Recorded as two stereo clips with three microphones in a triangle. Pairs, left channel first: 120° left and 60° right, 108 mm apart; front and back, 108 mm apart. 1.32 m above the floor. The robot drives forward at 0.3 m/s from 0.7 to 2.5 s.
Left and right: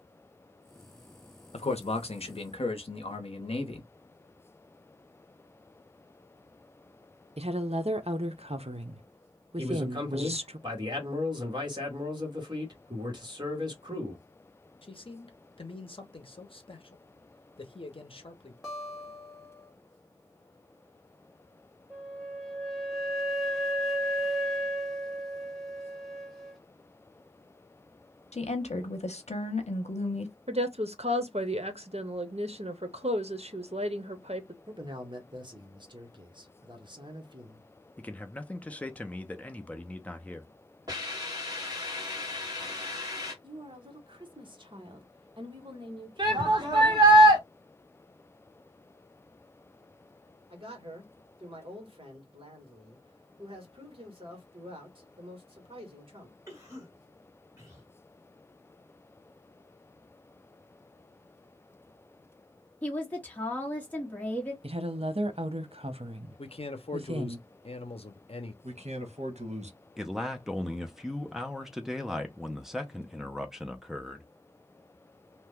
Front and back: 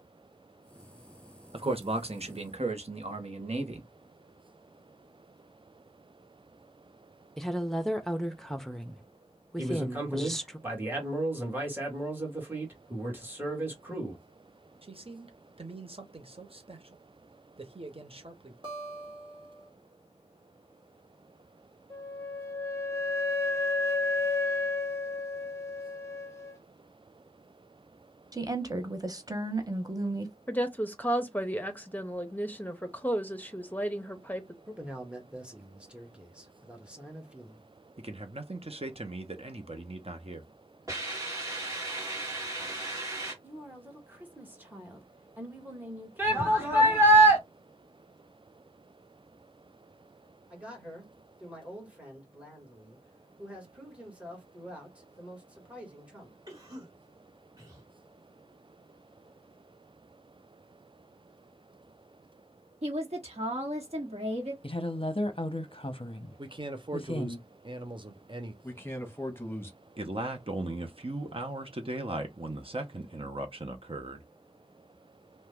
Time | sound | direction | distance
1.5 | a man speaking | 145° left | 0.6 m
7.4 | a woman speaking | 85° right | 0.6 m
9.6 | a man speaking | 110° right | 1.5 m
14.8 | a man speaking | 150° left | 0.7 m
18.6 | a guitar | 145° right | 1.6 m
21.9 | a flute | 35° left | 0.5 m
28.3 | a woman speaking | 125° left | 0.7 m
30.5 | a woman speaking | 75° right | 0.7 m
34.7 | a man speaking | 100° right | 0.9 m
38.0 | a man speaking | 160° right | 0.6 m
40.9 | a hiss | 120° right | 1.5 m
43.4 | a woman speaking | 105° right | 1.0 m
46.2 | a shout | 110° right | 1.6 m
50.5 | a man speaking | 100° right | 1.6 m
56.5 | a cough | 120° right | 2.0 m
62.8 | a woman speaking | 165° right | 1.0 m
64.6 | a woman speaking | 35° right | 0.5 m
66.4 | a man speaking | 140° left | 0.6 m
68.6 | a man speaking | 70° right | 1.0 m
70.0 | a man speaking | 145° right | 0.6 m